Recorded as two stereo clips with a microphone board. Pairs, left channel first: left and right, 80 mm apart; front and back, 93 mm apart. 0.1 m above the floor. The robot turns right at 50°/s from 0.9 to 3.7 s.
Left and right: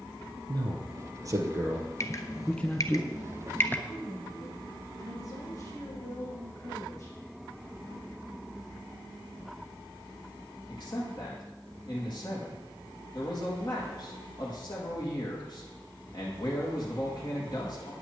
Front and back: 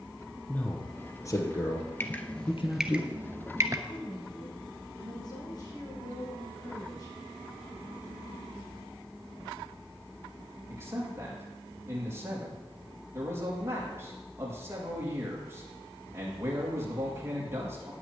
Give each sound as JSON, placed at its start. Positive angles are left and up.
{"t": 0.5, "sound": "a man speaking", "azimuth_deg": -70, "distance_m": 2.0}
{"t": 2.0, "sound": "dripping", "azimuth_deg": 55, "distance_m": 1.1}
{"t": 3.9, "sound": "a woman speaking", "azimuth_deg": 45, "distance_m": 5.0}
{"t": 10.7, "sound": "a man speaking", "azimuth_deg": 115, "distance_m": 5.5}